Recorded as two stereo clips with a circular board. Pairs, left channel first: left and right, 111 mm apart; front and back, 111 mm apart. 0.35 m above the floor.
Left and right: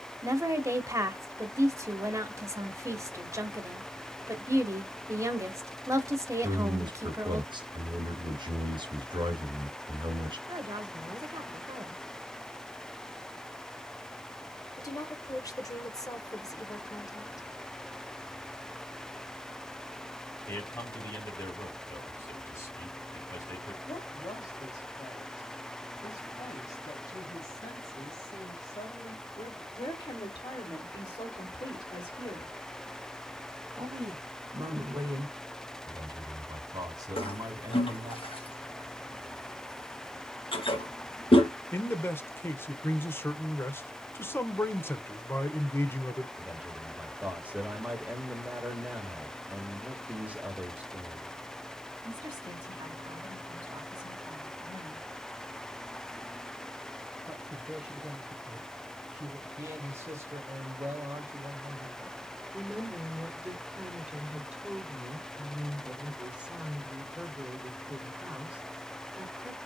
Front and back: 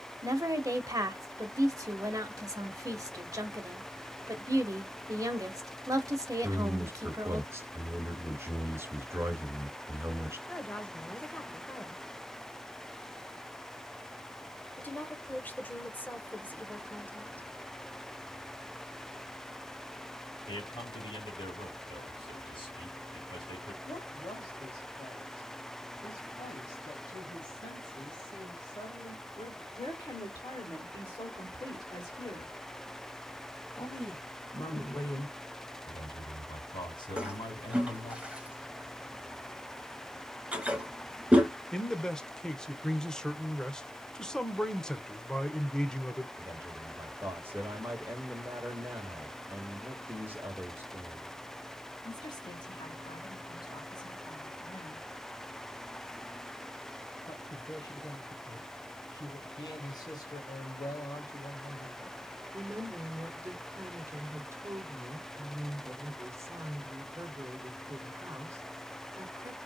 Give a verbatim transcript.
Never a day passed but these two went out to some feast or junketing. But Beauty, the youngest, loved to stay at Green home and keep her old. He wondered where James was driving and how much. Do not approach the dream itself with this evil contact. They had come to the end of their rope, though, so to speak, because they could. What was this place? This place that to his senses seemed suddenly good. Where can retirement be so complete as here? Only a moment, William. I don't think I thought so. I might end on that. In the best case, it brings a certain rest to some brain centers by engaging with it. I don't think I thought that I might end the matter now and let these others stand. Interesting to have a But before she began to play, he and his sister and well on to one hundred. Remembering what Dick Flanagan had told me, I mean that every sign reverberated through the house, I kept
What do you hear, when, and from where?
0.2 s a woman speaking: 135° right, 1.2 m
6.4 s a man speaking: 115° right, 2.5 m
10.5 s a woman speaking: 75° right, 1.0 m
14.8 s a woman speaking: 65° left, 1.1 m
20.5 s a man speaking: 30° left, 2.5 m
23.9 s a woman speaking: 45° left, 3 m
29.7 s a woman speaking: 50° left, 3 m
33.7 s a woman speaking: 45° right, 2.5 m
35.9 s a man speaking: 40° right, 3.5 m
37.2 s a toilet flushing: 105° left, 1.3 m
41.7 s a man speaking: 75° left, 0.8 m
46.4 s a man speaking: 145° right, 1.3 m
52.0 s a woman speaking: 30° right, 3 m
57.3 s a man speaking: 15° right, 1.4 m
59.6 s a man speaking: 35° right, 2.0 m
62.5 s a woman speaking: 160° right, 1.4 m